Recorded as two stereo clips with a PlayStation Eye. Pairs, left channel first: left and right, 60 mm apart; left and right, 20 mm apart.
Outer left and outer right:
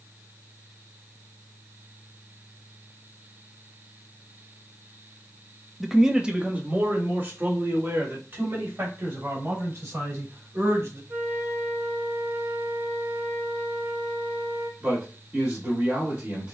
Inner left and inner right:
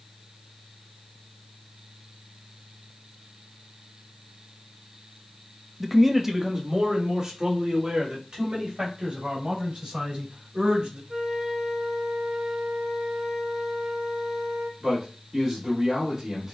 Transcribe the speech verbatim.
The community becomes more and more strongly aware that too many factors of our modern society urge the... But is the reality and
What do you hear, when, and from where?
5.8 s a man speaking: centre (ahead or behind), 0.8 m; by 11.0 s 50° right (ahead or behind), 4.5 m
11.1 s a flute: 40° right (ahead or behind), 2 m
14.8 s a man speaking: 45° right (ahead or behind), 2.5 m